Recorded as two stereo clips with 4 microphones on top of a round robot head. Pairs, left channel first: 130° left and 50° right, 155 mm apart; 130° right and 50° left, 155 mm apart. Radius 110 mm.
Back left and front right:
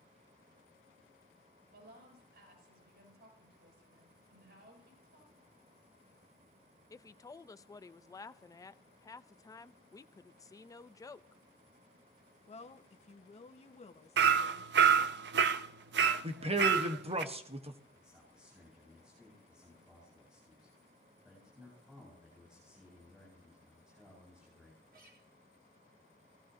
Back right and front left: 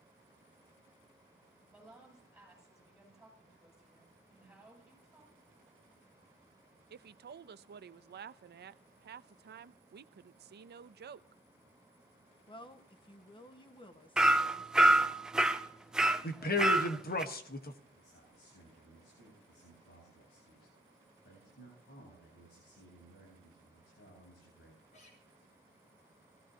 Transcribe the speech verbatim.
Balaam asked, "Is he going to talk to us again?" No, he told us. If he told us what he was laughing at, half the time we couldn't see no joke. Well, if you will, you will, I suppose. We parried and thrust with a...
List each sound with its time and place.
1.7 s a woman speaking: 35° right, 9.5 m
6.9 s a woman speaking: 60° left, 0.7 m
12.5 s a woman speaking: 175° left, 1.5 m
14.2 s hammering: 35° right, 0.6 m
16.2 s a man speaking: 105° right, 1.5 m
18.0 s a man speaking: 140° right, 10 m
24.9 s a guitar: 80° right, 5 m